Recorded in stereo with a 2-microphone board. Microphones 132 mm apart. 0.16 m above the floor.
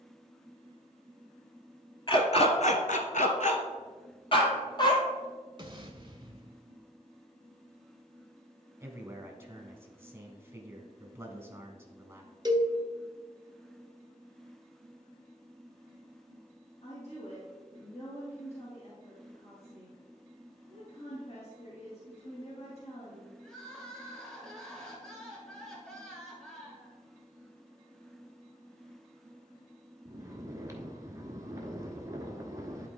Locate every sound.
2.1 s a dog barking: 40° left (ahead or behind), 0.9 m; by 5.0 s 30° left (ahead or behind), 1.7 m
5.6 s an explosion: 35° right (ahead or behind), 0.8 m
8.8 s a man speaking: 20° right (ahead or behind), 1.0 m
12.4 s a cowbell: 35° right (ahead or behind), 0.6 m
16.8 s a woman speaking: 50° left (ahead or behind), 1.9 m
23.4 s crying: 5° left (ahead or behind), 2 m
30.1 s snoring: 25° right (ahead or behind), 0.9 m